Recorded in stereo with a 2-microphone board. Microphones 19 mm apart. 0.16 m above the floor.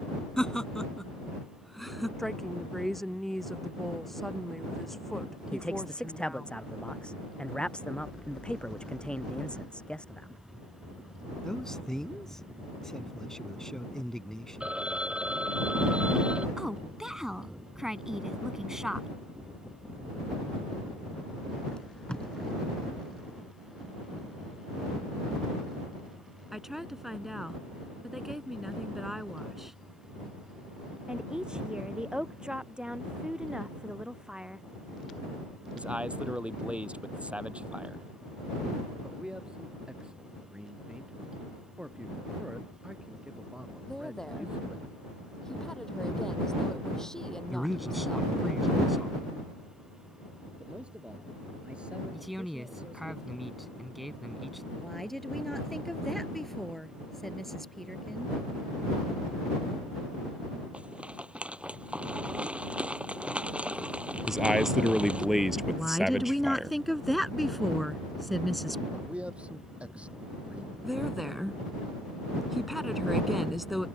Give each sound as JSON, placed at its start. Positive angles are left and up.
{"t": 0.4, "sound": "laughter", "side_deg": 35}
{"t": 2.2, "sound": "a woman speaking", "side_deg": 10}
{"t": 5.5, "sound": "a man speaking", "side_deg": 55}
{"t": 11.4, "sound": "a man speaking", "side_deg": 25}
{"t": 14.6, "sound": "a phone ringing", "side_deg": -65}
{"t": 16.6, "sound": "a woman speaking", "side_deg": -25}
{"t": 21.8, "sound": "tape being pulled", "side_deg": 45}
{"t": 26.5, "sound": "a woman speaking", "side_deg": -15}
{"t": 31.1, "sound": "a woman speaking", "side_deg": -40}
{"t": 35.8, "sound": "a man speaking", "side_deg": -75}
{"t": 39.0, "sound": "a man speaking", "side_deg": -45}
{"t": 43.9, "sound": "a woman speaking", "side_deg": 30}
{"t": 47.5, "sound": "a man speaking", "side_deg": -5}
{"t": 50.6, "sound": "a man speaking", "side_deg": -60}
{"t": 52.1, "sound": "a man speaking", "side_deg": 0}
{"t": 54.8, "sound": "a woman speaking", "side_deg": 10}
{"t": 60.7, "sound": "a rattle", "side_deg": -75}
{"t": 64.3, "sound": "a man speaking", "side_deg": -15}
{"t": 65.7, "sound": "a woman speaking", "side_deg": 5}
{"t": 68.9, "sound": "a man speaking", "side_deg": -75}
{"t": 70.8, "sound": "a woman speaking", "side_deg": -10}